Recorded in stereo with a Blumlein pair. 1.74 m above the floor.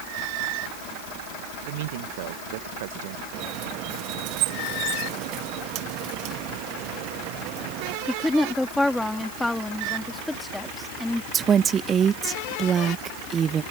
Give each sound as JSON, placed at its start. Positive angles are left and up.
{"t": 1.7, "sound": "a man speaking", "azimuth_deg": -50}
{"t": 3.3, "sound": "a squeak", "azimuth_deg": -40}
{"t": 8.1, "sound": "a woman speaking", "azimuth_deg": 5}
{"t": 11.3, "sound": "a woman speaking", "azimuth_deg": -20}